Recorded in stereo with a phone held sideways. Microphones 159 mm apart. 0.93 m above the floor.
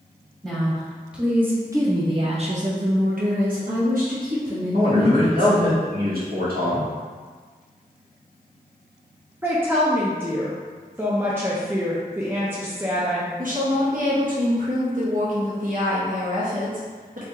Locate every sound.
0.4 s a woman speaking: 5° left (ahead or behind), 1.3 m; by 5.7 s 50° right (ahead or behind), 1.9 m
4.7 s a man speaking: 70° right (ahead or behind), 1.7 m
9.4 s a woman speaking: 15° right (ahead or behind), 0.5 m
13.4 s a woman speaking: 60° right (ahead or behind), 0.8 m